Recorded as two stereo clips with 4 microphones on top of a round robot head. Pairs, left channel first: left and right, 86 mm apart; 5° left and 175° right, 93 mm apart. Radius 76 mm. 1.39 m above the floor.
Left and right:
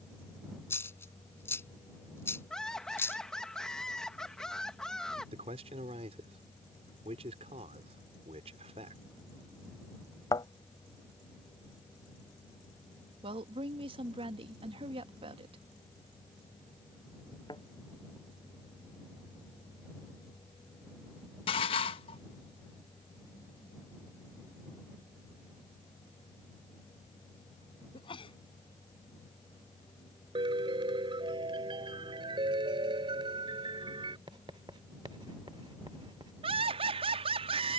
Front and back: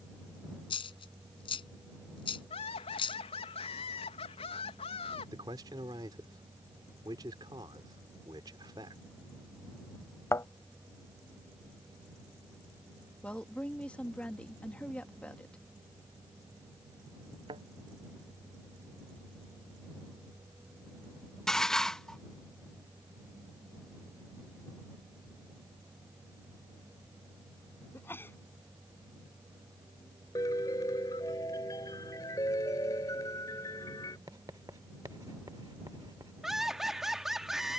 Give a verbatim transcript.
The question arises, which is cause, which effect? Well, bring me some brandy, and hurry up about it.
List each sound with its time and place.
0.7 s a dropped coin: 30° left
2.5 s laughter: 10° left
5.3 s a man speaking: 115° right
10.3 s a thud: 60° left
13.2 s a woman speaking: 80° right
17.5 s a thud: 150° left
21.5 s dishes clattering: 85° left
27.9 s a sneeze: 70° left
30.4 s a piano: 60° right
34.3 s writing: 125° right
36.4 s laughter: 90° right